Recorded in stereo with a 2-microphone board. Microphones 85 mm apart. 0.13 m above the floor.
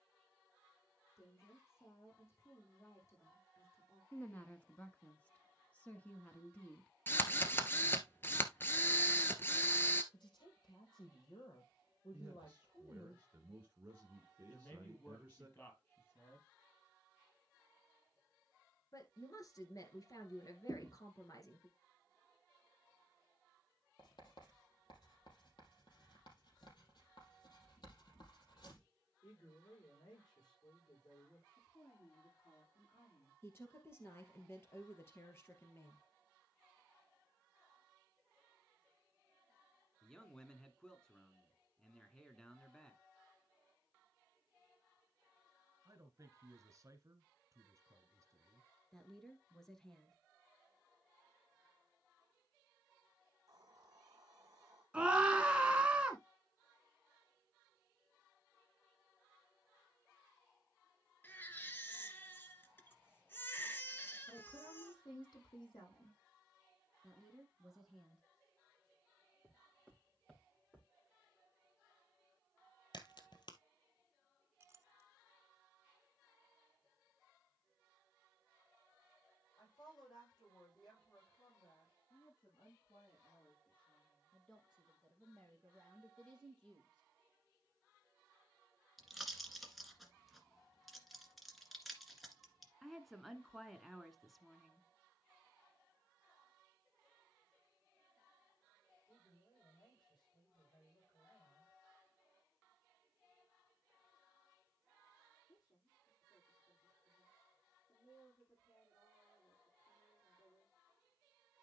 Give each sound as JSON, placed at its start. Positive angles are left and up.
{"t": 1.2, "sound": "a woman speaking", "side_deg": 35, "distance_m": 7.0}
{"t": 4.1, "sound": "a woman speaking", "side_deg": 20, "distance_m": 1.1}
{"t": 7.1, "sound": "a drill", "side_deg": 25, "distance_m": 1.0}
{"t": 10.1, "sound": "a woman speaking", "side_deg": 65, "distance_m": 4.0}
{"t": 12.1, "sound": "a man speaking", "side_deg": -25, "distance_m": 1.9}
{"t": 14.5, "sound": "a man speaking", "side_deg": 30, "distance_m": 3.5}
{"t": 18.9, "sound": "a woman speaking", "side_deg": 45, "distance_m": 2.5}
{"t": 20.7, "sound": "a thud", "side_deg": 10, "distance_m": 4.0}
{"t": 24.0, "sound": "writing", "side_deg": 60, "distance_m": 3.5}
{"t": 29.2, "sound": "a man speaking", "side_deg": 55, "distance_m": 7.5}
{"t": 31.6, "sound": "a woman speaking", "side_deg": 60, "distance_m": 5.5}
{"t": 33.4, "sound": "a woman speaking", "side_deg": 30, "distance_m": 3.0}
{"t": 40.0, "sound": "a man speaking", "side_deg": 10, "distance_m": 1.3}
{"t": 45.8, "sound": "a man speaking", "side_deg": -40, "distance_m": 1.5}
{"t": 48.9, "sound": "a woman speaking", "side_deg": 5, "distance_m": 1.7}
{"t": 53.5, "sound": "a hiss", "side_deg": -45, "distance_m": 2.5}
{"t": 54.9, "sound": "a scream", "side_deg": -15, "distance_m": 1.1}
{"t": 61.2, "sound": "a baby crying", "side_deg": 25, "distance_m": 1.5}
{"t": 64.3, "sound": "a woman speaking", "side_deg": 70, "distance_m": 7.0}
{"t": 67.0, "sound": "a woman speaking", "side_deg": -5, "distance_m": 2.0}
{"t": 69.4, "sound": "footsteps", "side_deg": 10, "distance_m": 4.0}
{"t": 72.9, "sound": "a crack", "side_deg": 60, "distance_m": 1.2}
{"t": 74.6, "sound": "a clink", "side_deg": -30, "distance_m": 0.8}
{"t": 79.6, "sound": "a woman speaking", "side_deg": 65, "distance_m": 7.5}
{"t": 82.1, "sound": "a woman speaking", "side_deg": 70, "distance_m": 6.0}
{"t": 84.3, "sound": "a woman speaking", "side_deg": 10, "distance_m": 3.5}
{"t": 89.0, "sound": "a pop", "side_deg": 0, "distance_m": 1.9}
{"t": 92.8, "sound": "a woman speaking", "side_deg": 0, "distance_m": 1.1}
{"t": 99.1, "sound": "a man speaking", "side_deg": 60, "distance_m": 9.0}
{"t": 105.5, "sound": "a woman speaking", "side_deg": 60, "distance_m": 8.5}